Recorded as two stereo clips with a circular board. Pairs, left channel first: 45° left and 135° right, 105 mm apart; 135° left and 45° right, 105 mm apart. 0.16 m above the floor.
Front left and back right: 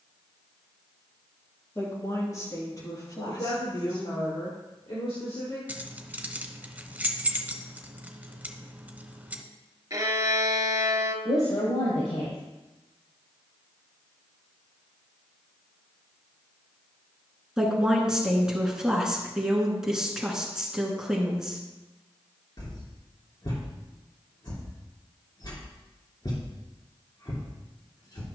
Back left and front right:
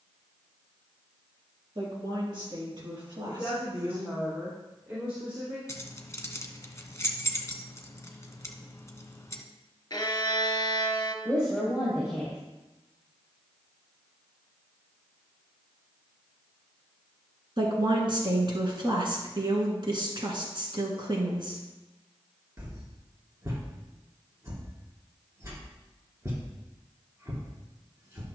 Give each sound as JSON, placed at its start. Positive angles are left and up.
{"t": 1.8, "sound": "a woman speaking", "azimuth_deg": -15, "distance_m": 4.5}
{"t": 3.3, "sound": "a woman speaking", "azimuth_deg": 25, "distance_m": 3.0}
{"t": 5.7, "sound": "keys jangling", "azimuth_deg": 165, "distance_m": 0.9}
{"t": 9.9, "sound": "a violin", "azimuth_deg": 180, "distance_m": 0.9}
{"t": 11.2, "sound": "a woman speaking", "azimuth_deg": 35, "distance_m": 3.5}
{"t": 17.6, "sound": "a woman speaking", "azimuth_deg": -55, "distance_m": 2.0}
{"t": 22.6, "sound": "a whoosh", "azimuth_deg": 10, "distance_m": 3.0}